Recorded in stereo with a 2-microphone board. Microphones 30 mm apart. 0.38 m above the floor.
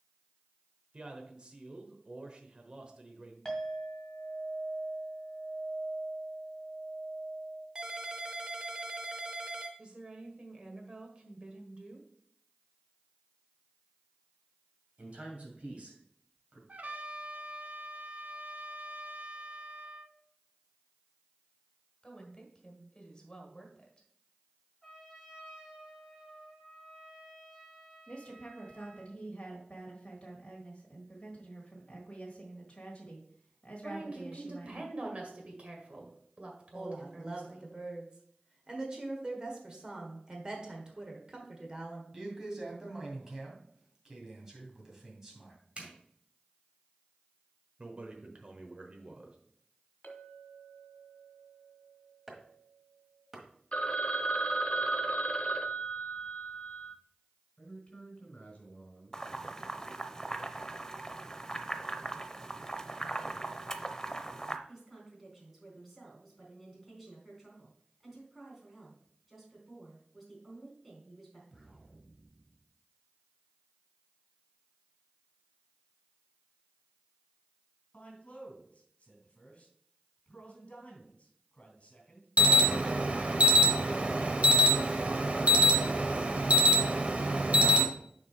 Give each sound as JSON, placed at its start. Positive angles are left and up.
{"t": 0.9, "sound": "a man speaking", "side_deg": -30, "distance_m": 1.0}
{"t": 3.5, "sound": "a clink", "side_deg": 15, "distance_m": 1.8}
{"t": 7.8, "sound": "a ringtone", "side_deg": -25, "distance_m": 0.7}
{"t": 9.8, "sound": "a woman speaking", "side_deg": -35, "distance_m": 1.5}
{"t": 15.0, "sound": "a man speaking", "side_deg": -45, "distance_m": 2.5}
{"t": 16.7, "sound": "a trumpet", "side_deg": -65, "distance_m": 0.6}
{"t": 22.0, "sound": "a woman speaking", "side_deg": 30, "distance_m": 1.6}
{"t": 24.8, "sound": "a trumpet", "side_deg": 0, "distance_m": 3.0}
{"t": 28.1, "sound": "a woman speaking", "side_deg": 35, "distance_m": 1.4}
{"t": 33.8, "sound": "a woman speaking", "side_deg": -45, "distance_m": 1.8}
{"t": 36.7, "sound": "a woman speaking", "side_deg": -25, "distance_m": 1.5}
{"t": 42.1, "sound": "a man speaking", "side_deg": -15, "distance_m": 2.5}
{"t": 45.8, "sound": "a zipper", "side_deg": -35, "distance_m": 1.9}
{"t": 47.8, "sound": "a man speaking", "side_deg": -35, "distance_m": 1.0}
{"t": 50.0, "sound": "a clink", "side_deg": 60, "distance_m": 1.5}
{"t": 52.3, "sound": "chopping", "side_deg": -5, "distance_m": 1.4}
{"t": 53.7, "sound": "a phone ringing", "side_deg": 45, "distance_m": 0.6}
{"t": 57.6, "sound": "a man speaking", "side_deg": 40, "distance_m": 3.5}
{"t": 59.1, "sound": "boiling", "side_deg": 20, "distance_m": 0.5}
{"t": 64.7, "sound": "a woman speaking", "side_deg": 0, "distance_m": 4.0}
{"t": 71.5, "sound": "an explosion", "side_deg": -10, "distance_m": 1.5}
{"t": 77.9, "sound": "a man speaking", "side_deg": 40, "distance_m": 4.0}
{"t": 82.4, "sound": "an alarm", "side_deg": -45, "distance_m": 0.8}